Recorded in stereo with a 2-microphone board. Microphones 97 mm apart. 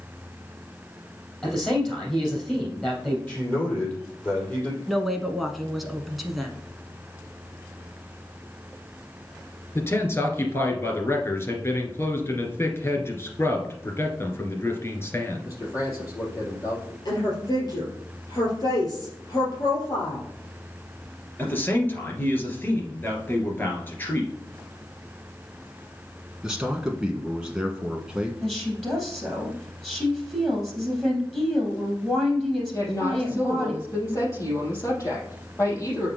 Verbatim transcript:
At the same time, he is a theme that they... She noted that he did... No way but walking was open to them. The tents occupied by the wreckers had been enclosed in a thick hedge of scrub to protect them from the drifting sand. Mister Francis looked at it doubtfully. And her figure, her face, her profile. At the same time, he is a theme that they were bound to treat. The stalk of beaver was therefore a plate. As she does so, she feels as if an eel were winding its pliant body. Has not been said to you on the subject by either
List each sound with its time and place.
1.4 s a man speaking: 10° left (ahead or behind), 4 m
3.3 s a man speaking: 20° left (ahead or behind), 5 m
4.9 s a woman speaking: centre (ahead or behind), 1.1 m
9.8 s a man speaking: 30° left (ahead or behind), 1.8 m
15.4 s a man speaking: 35° left (ahead or behind), 4.5 m
17.1 s a woman speaking: 50° left (ahead or behind), 3 m
21.4 s a man speaking: 20° left (ahead or behind), 2.5 m
26.4 s a man speaking: 5° right (ahead or behind), 1.0 m
28.4 s a woman speaking: 5° left (ahead or behind), 4 m
32.7 s a woman speaking: 35° left (ahead or behind), 4.5 m